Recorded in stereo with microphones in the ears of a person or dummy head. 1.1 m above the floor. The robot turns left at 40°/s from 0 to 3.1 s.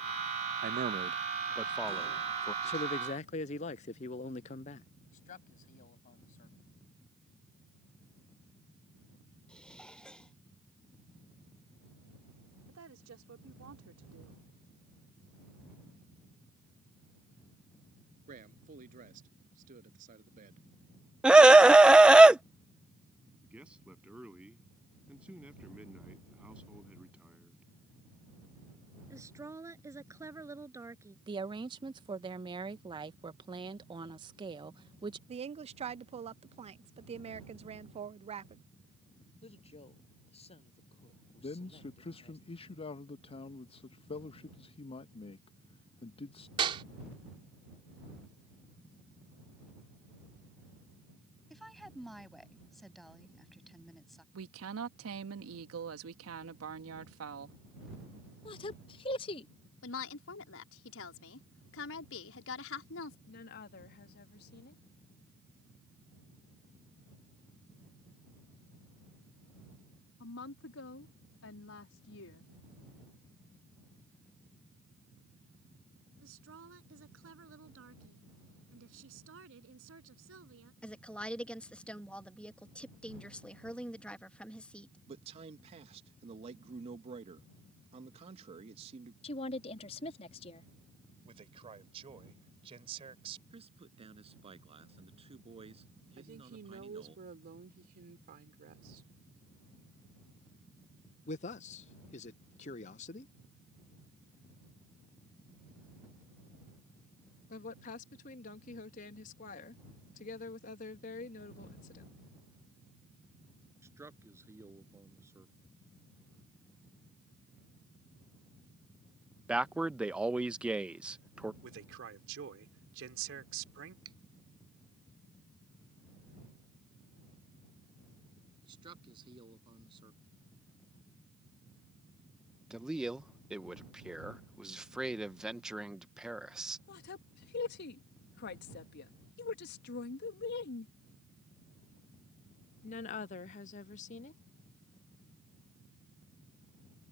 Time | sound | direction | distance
0.6 | a man speaking | 130° right | ?
2.6 | a man speaking | 35° left (ahead or behind) | ?
5.1 | a man speaking | 50° left (ahead or behind) | ?
9.5 | dishes clattering | 5° left (ahead or behind) | ?
12.7 | a woman speaking | 75° right (ahead or behind) | ?
18.3 | a man speaking | 45° right (ahead or behind) | ?
21.2 | a scream | centre (ahead or behind) | ?
23.4 | a man speaking | 5° right (ahead or behind) | ?
29.1 | a woman speaking | 15° right (ahead or behind) | ?
31.3 | a woman speaking | 20° right (ahead or behind) | ?
35.3 | a woman speaking | 35° right (ahead or behind) | ?
39.4 | a woman speaking | 35° left (ahead or behind) | ?
41.4 | a man speaking | 35° left (ahead or behind) | ?
46.6 | a clap | 30° right (ahead or behind) | ?
51.5 | a woman speaking | 5° left (ahead or behind) | ?
54.3 | a woman speaking | 80° right | ?
58.5 | a woman speaking | 30° left (ahead or behind) | ?
59.8 | a woman speaking | 75° left (ahead or behind) | ?
63.3 | a woman speaking | 55° left (ahead or behind) | ?
70.2 | a woman speaking | 75° left (ahead or behind) | ?
76.2 | a woman speaking | 80° right | ?
80.8 | a woman speaking | 10° left (ahead or behind) | ?
85.1 | a man speaking | 35° right (ahead or behind) | ?
89.2 | a woman speaking | 35° left (ahead or behind) | ?
91.2 | a man speaking | 30° right (ahead or behind) | ?
93.5 | a man speaking | 35° right (ahead or behind) | ?
96.2 | a woman speaking | 55° right (ahead or behind) | ?
101.3 | a man speaking | 40° left (ahead or behind) | ?
107.5 | a woman speaking | 45° left (ahead or behind) | ?
113.8 | a man speaking | 15° right (ahead or behind) | ?
119.5 | a man speaking | 5° right (ahead or behind) | ?
121.6 | a man speaking | 70° right (ahead or behind) | ?
124.0 | a finger snap | 20° right (ahead or behind) | ?
128.6 | a man speaking | 25° right (ahead or behind) | ?
132.7 | a man speaking | 5° right (ahead or behind) | ?
136.9 | a woman speaking | 60° left (ahead or behind) | ?
142.8 | a woman speaking | 40° left (ahead or behind) | ?